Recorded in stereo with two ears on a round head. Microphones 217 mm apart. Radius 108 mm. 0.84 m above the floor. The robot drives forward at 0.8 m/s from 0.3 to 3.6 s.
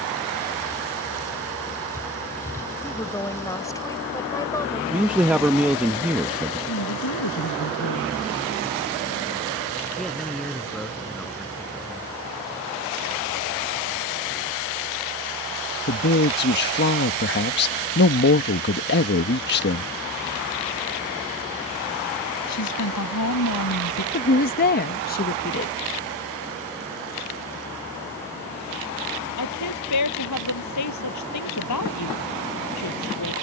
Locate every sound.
2.8 s a woman speaking: 10° left (ahead or behind); by 4.8 s 15° left (ahead or behind)
4.9 s a man speaking: 5° right (ahead or behind)
6.7 s a woman speaking: 80° left
10.0 s a man speaking: centre (ahead or behind)
15.9 s a man speaking: 45° left (ahead or behind)
22.5 s a woman speaking: 80° left
24.1 s a woman speaking: 40° left (ahead or behind)
29.4 s a woman speaking: 85° left